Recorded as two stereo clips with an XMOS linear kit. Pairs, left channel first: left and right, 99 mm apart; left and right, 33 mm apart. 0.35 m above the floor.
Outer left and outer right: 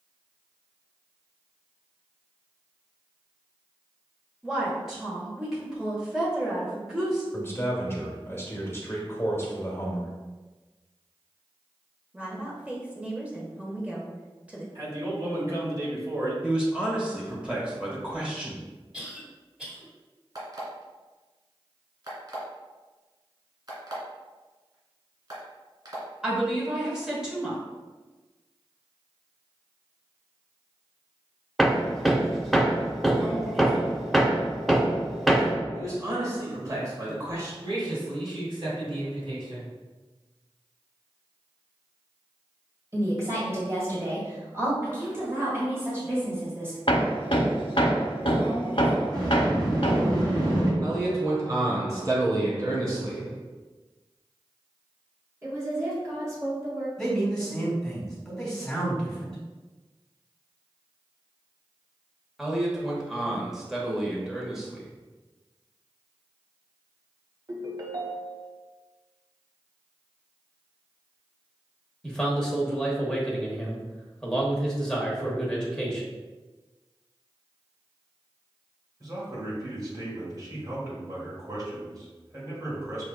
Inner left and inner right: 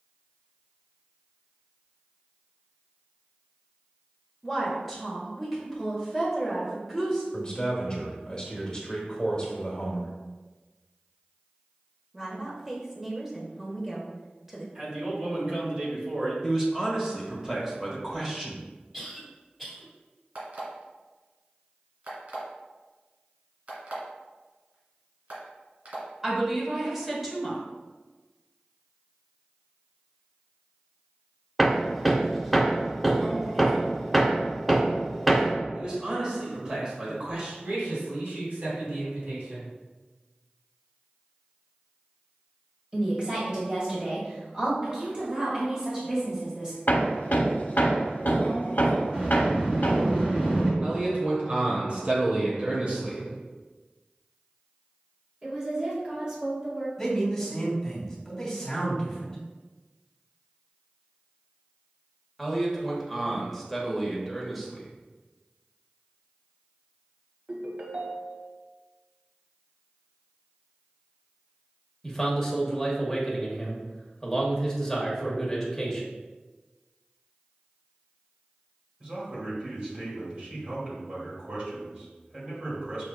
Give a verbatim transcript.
Why, Tom, we can pull a feather out of a goose. From Stavanger, I steered a straight course for the Humber. Had the old woman come the day before, it He was honestly perplexed by the question. I believe I have said too much. He was honestly perplexed by the question. Graciously, she accepted the invitation. In the excitement of yesterday, all I can't allow any such business as this. Elliot went on steadily and earnestly. It was as if God spoke the word. They mean the same things, but they sound different. Elliot went on steadily and earnestly. He found the soldier life awakening in him, along with his desire for a good education. His often repeated statement that she helped him by her questions had never impressed me.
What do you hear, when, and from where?
4.4 s a woman speaking: 5° right (ahead or behind), 0.9 m
7.3 s a man speaking: 25° left (ahead or behind), 1.0 m
12.1 s a woman speaking: 15° right (ahead or behind), 0.9 m
14.8 s a man speaking: 30° right (ahead or behind), 1.4 m
16.4 s a man speaking: 10° right (ahead or behind), 1.2 m
18.9 s a cough: 5° right (ahead or behind), 1.6 m
20.4 s an alarm clock: 50° right (ahead or behind), 1.8 m
26.2 s a woman speaking: 10° right (ahead or behind), 1.2 m
31.6 s hammering: centre (ahead or behind), 0.5 m
35.7 s a man speaking: 35° right (ahead or behind), 1.1 m
37.6 s a man speaking: 60° right (ahead or behind), 1.9 m
42.9 s a woman speaking: 30° right (ahead or behind), 1.7 m
44.8 s a woman speaking: 25° right (ahead or behind), 1.4 m
46.9 s hammering: 65° left (ahead or behind), 0.7 m
49.1 s a sliding door: 45° right (ahead or behind), 1.5 m
50.8 s a man speaking: 45° right (ahead or behind), 2.0 m
55.4 s a woman speaking: 30° right (ahead or behind), 1.5 m
57.0 s a man speaking: 5° left (ahead or behind), 2.0 m
62.4 s a man speaking: 5° right (ahead or behind), 0.9 m
67.5 s a ringtone: 40° right (ahead or behind), 0.6 m
72.0 s a man speaking: 10° left (ahead or behind), 0.9 m
79.0 s a man speaking: 40° right (ahead or behind), 1.8 m